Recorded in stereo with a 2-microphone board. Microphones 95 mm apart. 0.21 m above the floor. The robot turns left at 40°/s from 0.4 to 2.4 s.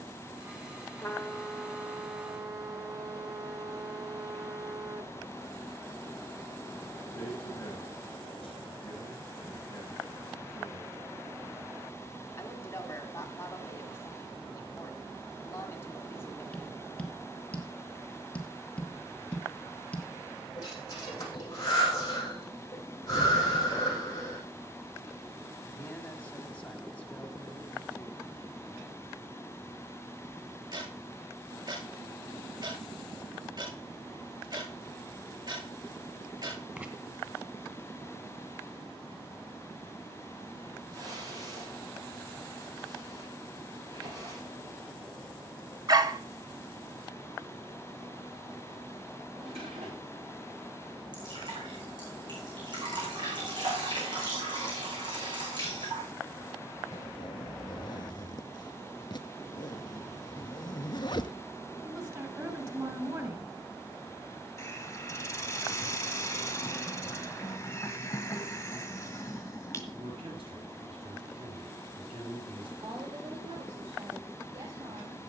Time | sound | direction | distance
1.0 | a trumpet | 20° left | 1.2 m
7.0 | a man speaking | 15° left (ahead or behind) | 10 m
12.4 | a woman speaking | 25° left (ahead or behind) | 1.8 m
16.5 | tapping | 15° left (ahead or behind) | 1.8 m
20.6 | breathing | 40° left (ahead or behind) | 8 m
25.6 | a man speaking | 15° left (ahead or behind) | 1.4 m
30.7 | ticking | 45° right (ahead or behind) | 4.5 m
36.8 | writing | 20° right (ahead or behind) | 2 m
40.9 | a whoosh | 45° right (ahead or behind) | 6 m
45.9 | a dog barking | 40° right (ahead or behind) | 0.8 m
49.4 | a drawer | 80° right | 8 m
51.1 | dripping | 50° right (ahead or behind) | 5.5 m
56.9 | a zipper | 50° left (ahead or behind) | 0.6 m
61.8 | a woman speaking | 35° right (ahead or behind) | 2.5 m
64.6 | a hiss | 30° left (ahead or behind) | 1.6 m
69.9 | a man speaking | 65° right (ahead or behind) | 3.5 m
72.8 | a woman speaking | 65° right (ahead or behind) | 5.5 m